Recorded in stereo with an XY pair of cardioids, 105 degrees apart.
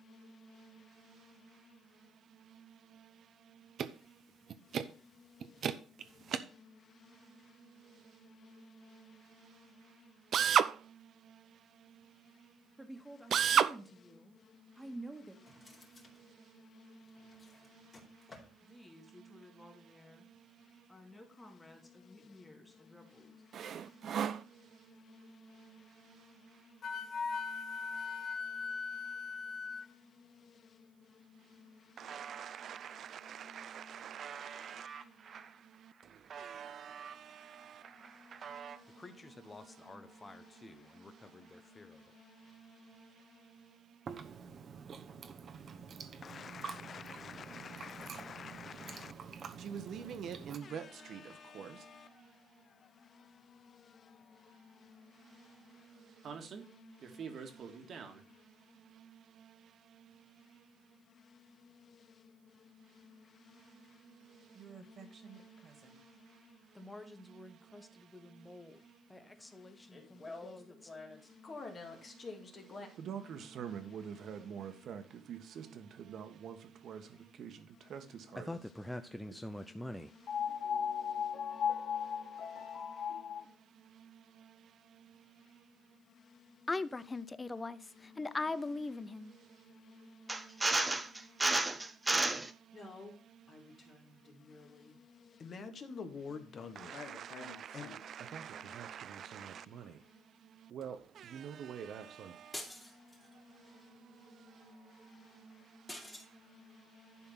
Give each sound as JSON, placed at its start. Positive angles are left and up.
{"t": 3.8, "sound": "ticking", "azimuth_deg": -50, "distance_m": 0.8}
{"t": 10.3, "sound": "a drill", "azimuth_deg": -50, "distance_m": 0.6}
{"t": 12.8, "sound": "a woman speaking", "azimuth_deg": 0, "distance_m": 1.9}
{"t": 15.5, "sound": "a drawer", "azimuth_deg": 35, "distance_m": 3.0}
{"t": 18.6, "sound": "a woman speaking", "azimuth_deg": 15, "distance_m": 3.0}
{"t": 23.5, "sound": "sawing", "azimuth_deg": -50, "distance_m": 0.6}
{"t": 26.8, "sound": "a flute", "azimuth_deg": 60, "distance_m": 1.0}
{"t": 32.1, "sound": "a buzzer", "azimuth_deg": -40, "distance_m": 0.8}
{"t": 38.9, "sound": "a man speaking", "azimuth_deg": 30, "distance_m": 1.1}
{"t": 44.1, "sound": "chewing", "azimuth_deg": -40, "distance_m": 1.1}
{"t": 49.6, "sound": "a man speaking", "azimuth_deg": -55, "distance_m": 1.3}
{"t": 56.2, "sound": "a man speaking", "azimuth_deg": -50, "distance_m": 1.8}
{"t": 64.5, "sound": "a woman speaking", "azimuth_deg": -40, "distance_m": 2.0}
{"t": 66.8, "sound": "a woman speaking", "azimuth_deg": 15, "distance_m": 1.3}
{"t": 69.9, "sound": "a man speaking", "azimuth_deg": 30, "distance_m": 3.5}
{"t": 71.4, "sound": "a woman speaking", "azimuth_deg": 45, "distance_m": 2.5}
{"t": 73.0, "sound": "a man speaking", "azimuth_deg": -55, "distance_m": 1.6}
{"t": 78.3, "sound": "a man speaking", "azimuth_deg": 10, "distance_m": 0.5}
{"t": 80.3, "sound": "a piano", "azimuth_deg": 65, "distance_m": 1.0}
{"t": 86.7, "sound": "a woman speaking", "azimuth_deg": 30, "distance_m": 0.6}
{"t": 90.3, "sound": "a drill", "azimuth_deg": -10, "distance_m": 0.9}
{"t": 92.7, "sound": "a woman speaking", "azimuth_deg": 45, "distance_m": 3.0}
{"t": 95.4, "sound": "a man speaking", "azimuth_deg": 50, "distance_m": 1.3}
{"t": 96.9, "sound": "a man speaking", "azimuth_deg": 65, "distance_m": 1.4}
{"t": 98.2, "sound": "a man speaking", "azimuth_deg": -60, "distance_m": 1.0}
{"t": 102.5, "sound": "breaking glass", "azimuth_deg": 20, "distance_m": 2.5}